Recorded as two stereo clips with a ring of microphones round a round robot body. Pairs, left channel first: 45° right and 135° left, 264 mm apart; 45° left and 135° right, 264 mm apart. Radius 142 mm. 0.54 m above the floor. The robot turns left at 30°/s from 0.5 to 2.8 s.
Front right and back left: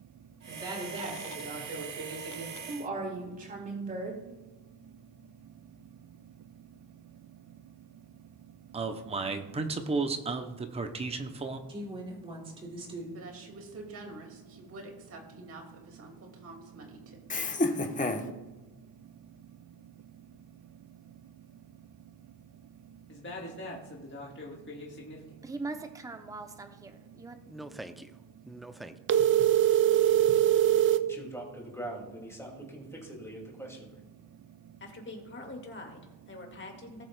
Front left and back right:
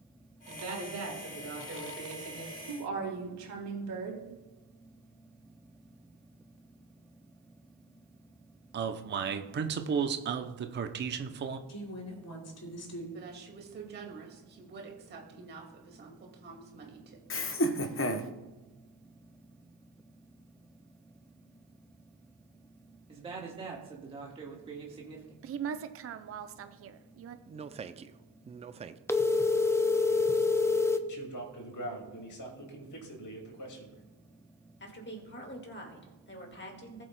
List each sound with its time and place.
0.5 s a man speaking: 145° right, 3.5 m; by 2.6 s 155° left, 3.5 m
2.7 s a woman speaking: 160° right, 3 m; by 4.3 s 165° right, 3 m
8.7 s a man speaking: 165° right, 0.9 m
11.7 s a woman speaking: 65° left, 3 m
13.1 s a woman speaking: 170° left, 2.5 m
17.3 s laughter: 15° left, 1.2 m
23.1 s a man speaking: 70° right, 1.6 m
25.4 s a woman speaking: 150° right, 0.9 m
27.5 s a man speaking: 135° right, 0.6 m
29.1 s a phone ringing: 120° left, 0.6 m
31.1 s a man speaking: 35° left, 2.5 m
34.8 s a woman speaking: straight ahead, 2 m